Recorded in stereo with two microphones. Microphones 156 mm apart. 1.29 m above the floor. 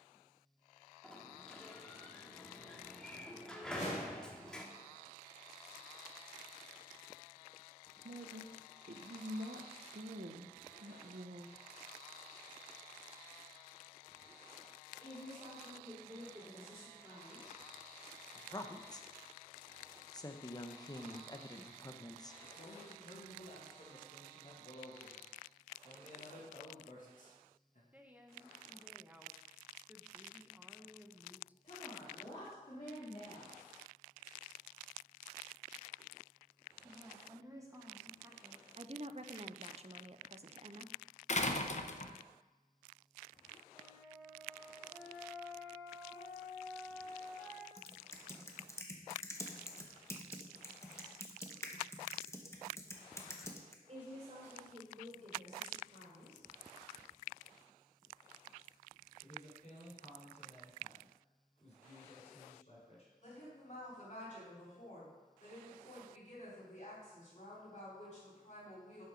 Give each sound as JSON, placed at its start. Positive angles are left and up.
{"t": 1.0, "sound": "a sliding door", "side_deg": 5, "distance_m": 1.0}
{"t": 3.6, "sound": "a whoosh", "side_deg": 45, "distance_m": 1.8}
{"t": 8.1, "sound": "a woman speaking", "side_deg": -85, "distance_m": 0.6}
{"t": 15.0, "sound": "a woman speaking", "side_deg": -20, "distance_m": 4.0}
{"t": 18.4, "sound": "a woman speaking", "side_deg": 25, "distance_m": 0.7}
{"t": 22.4, "sound": "a man speaking", "side_deg": 55, "distance_m": 2.0}
{"t": 27.9, "sound": "a woman speaking", "side_deg": -10, "distance_m": 0.9}
{"t": 31.6, "sound": "a woman speaking", "side_deg": 45, "distance_m": 2.0}
{"t": 36.8, "sound": "a woman speaking", "side_deg": -20, "distance_m": 0.9}
{"t": 38.8, "sound": "a woman speaking", "side_deg": -45, "distance_m": 0.5}
{"t": 41.3, "sound": "a door slam", "side_deg": 50, "distance_m": 0.6}
{"t": 43.7, "sound": "a flute", "side_deg": -5, "distance_m": 2.0}
{"t": 47.8, "sound": "typing on a keyboard", "side_deg": 15, "distance_m": 0.8}
{"t": 53.9, "sound": "a woman speaking", "side_deg": -45, "distance_m": 4.0}
{"t": 59.2, "sound": "a man speaking", "side_deg": 45, "distance_m": 4.5}
{"t": 63.2, "sound": "a woman speaking", "side_deg": 50, "distance_m": 3.5}